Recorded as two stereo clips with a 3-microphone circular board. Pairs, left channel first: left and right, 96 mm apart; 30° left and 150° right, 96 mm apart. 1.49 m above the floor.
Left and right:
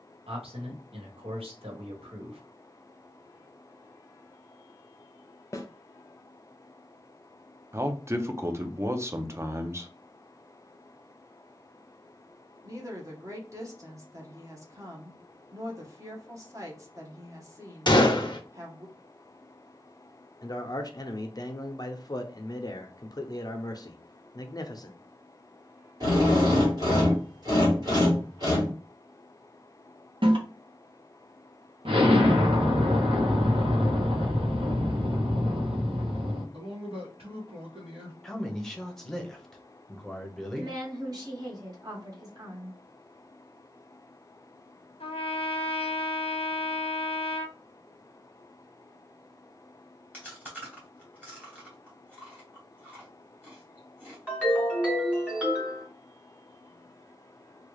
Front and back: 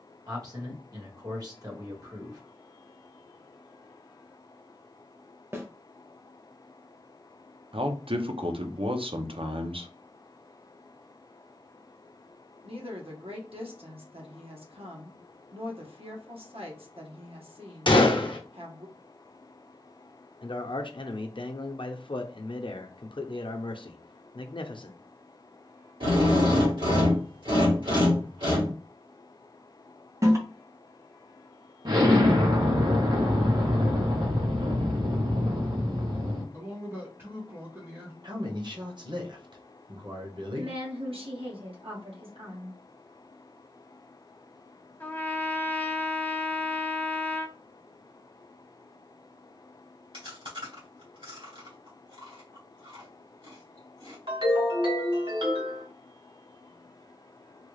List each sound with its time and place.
0.3 s a man speaking: 100° right, 1.4 m
5.5 s a snare drum: 150° left, 0.6 m
7.7 s a man speaking: 150° right, 0.6 m
12.6 s a woman speaking: 145° right, 1.1 m
17.9 s a gunshot: 55° left, 0.6 m
20.4 s a man speaking: 50° left, 0.6 m
26.0 s a drill: 130° right, 2.5 m
30.2 s a toilet flushing: 95° right, 0.7 m
31.9 s an explosion: 110° right, 1.1 m
36.5 s a man speaking: 85° right, 1.0 m
38.2 s a man speaking: 175° left, 0.8 m
40.6 s a woman speaking: 135° right, 1.3 m
45.0 s a trumpet: 100° left, 0.6 m
50.1 s chewing: 155° right, 2.5 m
54.3 s a ringtone: 165° right, 2 m